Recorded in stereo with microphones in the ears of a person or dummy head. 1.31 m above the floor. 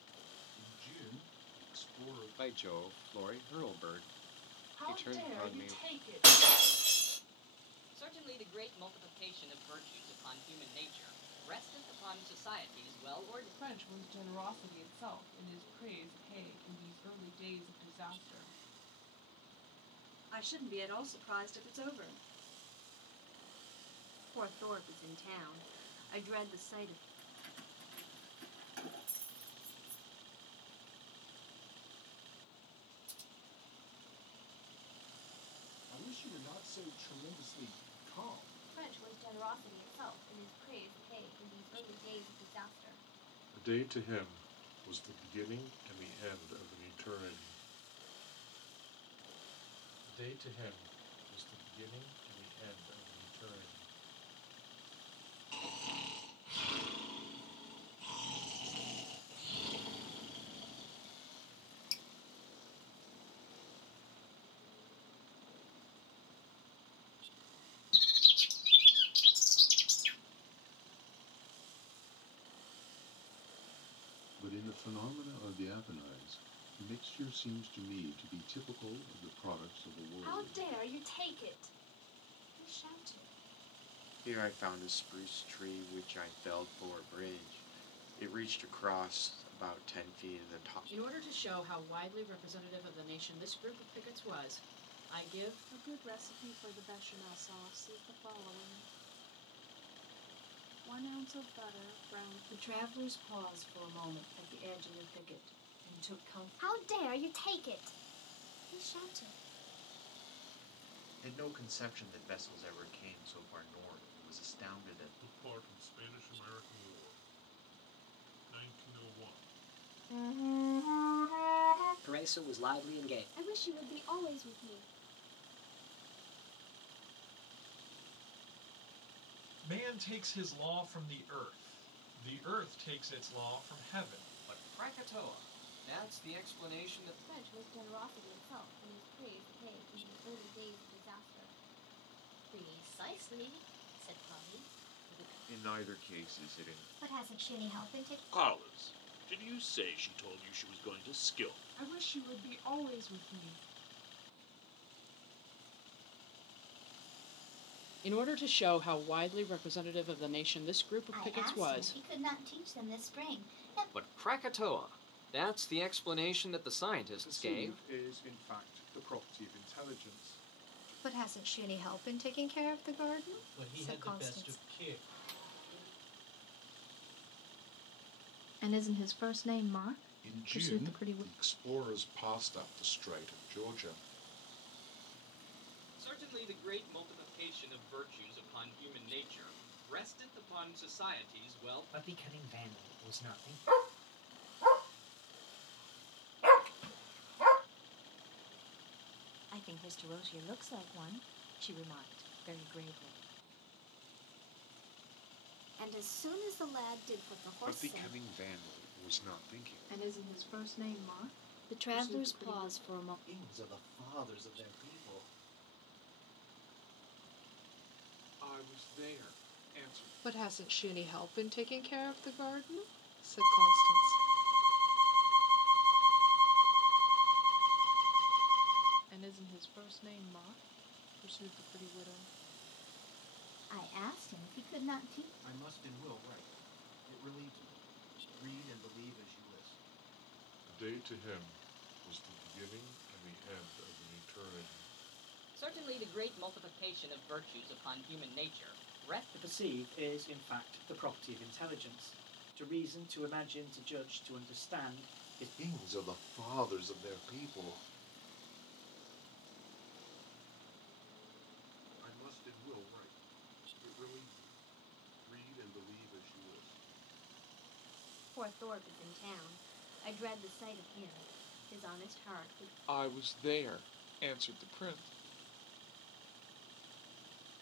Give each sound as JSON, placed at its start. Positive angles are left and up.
{"t": 0.6, "sound": "a man speaking", "side_deg": 75, "distance_m": 1.3}
{"t": 2.4, "sound": "a man speaking", "side_deg": 65, "distance_m": 0.6}
{"t": 4.8, "sound": "a woman speaking", "side_deg": -25, "distance_m": 1.5}
{"t": 6.2, "sound": "breaking glass", "side_deg": -30, "distance_m": 1.7}
{"t": 8.0, "sound": "a man speaking", "side_deg": 0, "distance_m": 0.9}
{"t": 13.6, "sound": "a woman speaking", "side_deg": -5, "distance_m": 1.3}
{"t": 20.3, "sound": "a woman speaking", "side_deg": -55, "distance_m": 0.9}
{"t": 24.4, "sound": "a woman speaking", "side_deg": -75, "distance_m": 0.7}
{"t": 27.2, "sound": "keys jangling", "side_deg": -70, "distance_m": 1.4}
{"t": 33.1, "sound": "scissors", "side_deg": -15, "distance_m": 1.6}
{"t": 35.9, "sound": "a man speaking", "side_deg": 85, "distance_m": 1.0}
{"t": 38.8, "sound": "a woman speaking", "side_deg": 55, "distance_m": 1.4}
{"t": 43.5, "sound": "a man speaking", "side_deg": 60, "distance_m": 1.1}
{"t": 50.0, "sound": "a man speaking", "side_deg": -20, "distance_m": 1.5}
{"t": 55.5, "sound": "snoring", "side_deg": -55, "distance_m": 1.7}
{"t": 61.9, "sound": "dripping", "side_deg": 80, "distance_m": 0.6}
{"t": 67.9, "sound": "a bird", "side_deg": 80, "distance_m": 1.1}
{"t": 74.4, "sound": "a man speaking", "side_deg": -35, "distance_m": 1.4}
{"t": 80.2, "sound": "a woman speaking", "side_deg": 70, "distance_m": 1.3}
{"t": 84.2, "sound": "a man speaking", "side_deg": 50, "distance_m": 0.7}
{"t": 90.9, "sound": "a woman speaking", "side_deg": -60, "distance_m": 0.8}
{"t": 95.7, "sound": "a woman speaking", "side_deg": -20, "distance_m": 0.5}
{"t": 102.5, "sound": "a woman speaking", "side_deg": -40, "distance_m": 1.2}
{"t": 106.6, "sound": "a woman speaking", "side_deg": 80, "distance_m": 0.7}
{"t": 111.2, "sound": "a man speaking", "side_deg": 65, "distance_m": 1.1}
{"t": 115.2, "sound": "a man speaking", "side_deg": -85, "distance_m": 1.3}
{"t": 120.1, "sound": "a flute", "side_deg": 70, "distance_m": 0.6}
{"t": 122.0, "sound": "a man speaking", "side_deg": 60, "distance_m": 0.7}
{"t": 123.4, "sound": "a woman speaking", "side_deg": 20, "distance_m": 0.9}
{"t": 129.6, "sound": "a man speaking", "side_deg": -75, "distance_m": 1.3}
{"t": 134.5, "sound": "a man speaking", "side_deg": -80, "distance_m": 1.3}
{"t": 137.3, "sound": "a woman speaking", "side_deg": -20, "distance_m": 0.8}
{"t": 142.5, "sound": "a woman speaking", "side_deg": -20, "distance_m": 1.5}
{"t": 145.5, "sound": "a man speaking", "side_deg": 55, "distance_m": 0.7}
{"t": 147.0, "sound": "a woman speaking", "side_deg": -25, "distance_m": 1.7}
{"t": 148.3, "sound": "a man speaking", "side_deg": 40, "distance_m": 0.7}
{"t": 151.8, "sound": "a woman speaking", "side_deg": -80, "distance_m": 1.4}
{"t": 158.0, "sound": "a woman speaking", "side_deg": 35, "distance_m": 0.5}
{"t": 161.1, "sound": "a woman speaking", "side_deg": -25, "distance_m": 1.6}
{"t": 163.9, "sound": "a man speaking", "side_deg": 5, "distance_m": 0.5}
{"t": 167.2, "sound": "a man speaking", "side_deg": 60, "distance_m": 0.9}
{"t": 171.0, "sound": "a woman speaking", "side_deg": 85, "distance_m": 0.7}
{"t": 173.6, "sound": "a man speaking", "side_deg": -30, "distance_m": 1.6}
{"t": 175.1, "sound": "a microwave", "side_deg": -65, "distance_m": 0.8}
{"t": 178.6, "sound": "a woman speaking", "side_deg": 60, "distance_m": 0.6}
{"t": 180.2, "sound": "a man speaking", "side_deg": -40, "distance_m": 0.6}
{"t": 186.0, "sound": "a man speaking", "side_deg": -55, "distance_m": 1.1}
{"t": 191.9, "sound": "a man speaking", "side_deg": -25, "distance_m": 1.6}
{"t": 193.7, "sound": "a dog barking", "side_deg": -30, "distance_m": 1.0}
{"t": 196.7, "sound": "a splash", "side_deg": -25, "distance_m": 1.6}
{"t": 199.5, "sound": "a woman speaking", "side_deg": 0, "distance_m": 0.5}
{"t": 205.8, "sound": "a woman speaking", "side_deg": -80, "distance_m": 0.6}
{"t": 207.7, "sound": "a man speaking", "side_deg": 45, "distance_m": 0.5}
{"t": 209.9, "sound": "a woman speaking", "side_deg": 45, "distance_m": 1.0}
{"t": 211.7, "sound": "a woman speaking", "side_deg": 35, "distance_m": 0.5}
{"t": 213.3, "sound": "a man speaking", "side_deg": -35, "distance_m": 1.2}
{"t": 218.4, "sound": "a woman speaking", "side_deg": -60, "distance_m": 1.0}
{"t": 220.2, "sound": "a woman speaking", "side_deg": 30, "distance_m": 0.5}
{"t": 223.4, "sound": "a violin", "side_deg": -15, "distance_m": 0.6}
{"t": 229.1, "sound": "a woman speaking", "side_deg": -5, "distance_m": 0.5}
{"t": 233.7, "sound": "a woman speaking", "side_deg": 45, "distance_m": 0.6}
{"t": 235.4, "sound": "a man speaking", "side_deg": -20, "distance_m": 1.6}
{"t": 240.7, "sound": "a man speaking", "side_deg": -10, "distance_m": 1.1}
{"t": 245.6, "sound": "a man speaking", "side_deg": -15, "distance_m": 0.5}
{"t": 249.3, "sound": "a man speaking", "side_deg": -40, "distance_m": 1.1}
{"t": 255.6, "sound": "a man speaking", "side_deg": 10, "distance_m": 0.9}
{"t": 262.0, "sound": "a man speaking", "side_deg": -65, "distance_m": 1.1}
{"t": 268.4, "sound": "a woman speaking", "side_deg": 0, "distance_m": 0.8}
{"t": 272.9, "sound": "a woman speaking", "side_deg": 30, "distance_m": 0.6}